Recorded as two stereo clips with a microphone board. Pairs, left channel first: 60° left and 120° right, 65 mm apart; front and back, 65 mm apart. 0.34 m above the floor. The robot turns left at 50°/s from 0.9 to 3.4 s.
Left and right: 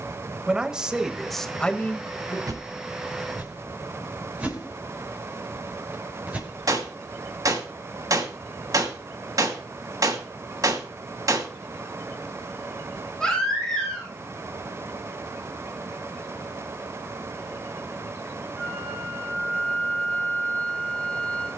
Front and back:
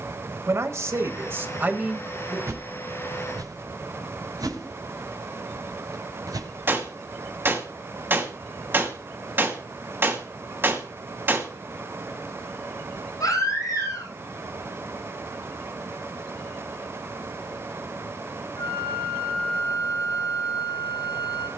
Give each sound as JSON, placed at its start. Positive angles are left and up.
{"t": 0.5, "sound": "a man speaking", "azimuth_deg": 165, "distance_m": 1.3}
{"t": 2.5, "sound": "a whoosh", "azimuth_deg": -140, "distance_m": 5.0}
{"t": 6.7, "sound": "a gunshot", "azimuth_deg": -130, "distance_m": 2.0}
{"t": 13.2, "sound": "a baby crying", "azimuth_deg": -25, "distance_m": 6.5}
{"t": 18.6, "sound": "a flute", "azimuth_deg": -45, "distance_m": 9.5}